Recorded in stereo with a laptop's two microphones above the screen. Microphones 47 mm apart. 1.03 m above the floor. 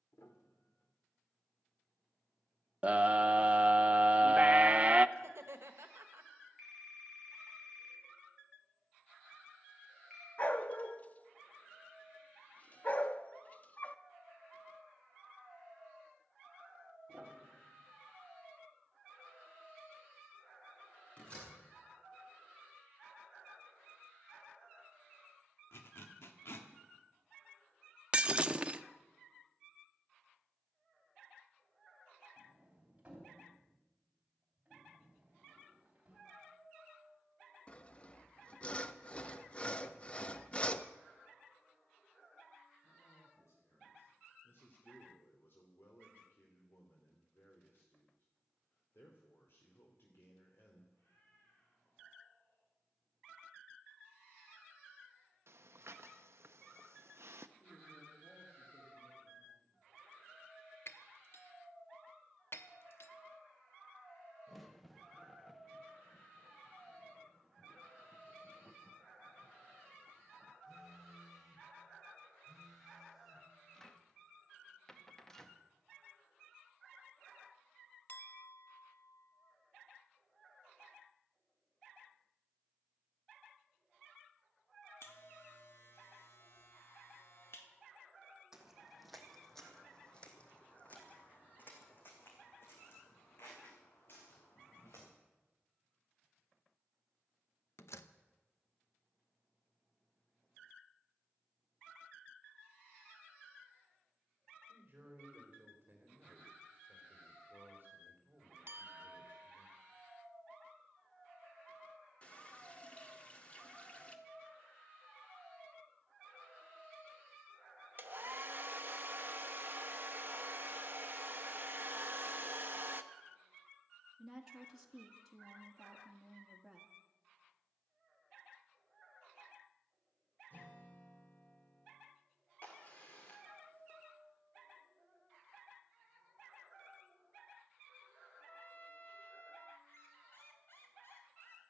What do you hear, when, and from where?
0.1 s a piano: 65° left (ahead or behind), 1.2 m
2.8 s a scream: 30° right (ahead or behind), 0.7 m
5.2 s laughter: 65° right (ahead or behind), 1.3 m
6.6 s a phone ringing: centre (ahead or behind), 2 m
10.4 s a dog barking: 35° left (ahead or behind), 0.5 m
17.1 s a piano: 45° right (ahead or behind), 1.2 m
21.2 s a door slam: 30° left (ahead or behind), 8.5 m
25.7 s a zipper: 60° left (ahead or behind), 1.2 m
28.1 s breaking glass: 25° right (ahead or behind), 0.5 m
32.4 s a sliding door: 25° right (ahead or behind), 3 m
37.7 s sawing: 25° left (ahead or behind), 0.5 m
42.8 s a man speaking: 80° left, 9 m
44.4 s a man speaking: 60° left (ahead or behind), 2.5 m
50.9 s a cat meowing: 55° left (ahead or behind), 10 m
55.5 s breathing: 65° right (ahead or behind), 0.6 m
57.6 s a man speaking: 15° left (ahead or behind), 3 m
60.9 s breaking glass: 60° left (ahead or behind), 0.7 m
64.5 s a crack: centre (ahead or behind), 0.8 m
70.7 s a phone buzzing: 10° right (ahead or behind), 2.5 m
73.7 s a cupboard door: 10° left (ahead or behind), 0.7 m
78.1 s a clink: 45° left (ahead or behind), 0.7 m
85.0 s a buzzer: 60° left (ahead or behind), 1.6 m
88.5 s footsteps: 10° right (ahead or behind), 1.8 m; by 95.1 s 65° left (ahead or behind), 4 m
94.1 s a dropped coin: 45° left (ahead or behind), 6.5 m
97.8 s a door slam: 65° left (ahead or behind), 0.7 m
104.7 s a man speaking: 30° right (ahead or behind), 3 m
108.7 s a clink: 55° right (ahead or behind), 0.9 m
112.2 s a running tap: 25° left (ahead or behind), 1.6 m
118.0 s a hair dryer: 45° right (ahead or behind), 0.9 m
124.2 s a woman speaking: centre (ahead or behind), 1.8 m
130.5 s a guitar: 45° left (ahead or behind), 4.5 m
132.6 s a crack: 40° left (ahead or behind), 2.5 m
138.5 s a trumpet: 35° left (ahead or behind), 0.6 m
139.9 s a squeak: 55° left (ahead or behind), 1.7 m